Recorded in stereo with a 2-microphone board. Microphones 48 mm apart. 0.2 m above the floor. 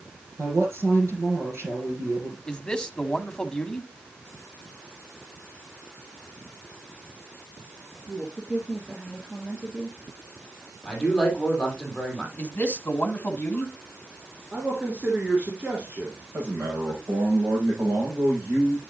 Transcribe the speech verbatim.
By what sign tomorrow shall we be able to... Is this the wonderful beauty? You will forgive me for having tormented you. I do like Lord Lufton very much. Is this the wonderful beauty? I will consider your suggestion. As a matter of form, Lord Nicolon, will you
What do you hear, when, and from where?
0.4 s a woman speaking: 75° right (ahead or behind), 7.5 m
2.5 s a man speaking: 20° left (ahead or behind), 1.0 m
8.1 s a woman speaking: 20° right (ahead or behind), 3.5 m
10.8 s a man speaking: 15° left (ahead or behind), 7 m
12.4 s a man speaking: 40° left (ahead or behind), 1.9 m
14.5 s a man speaking: 30° right (ahead or behind), 3 m
16.3 s a man speaking: 55° right (ahead or behind), 8 m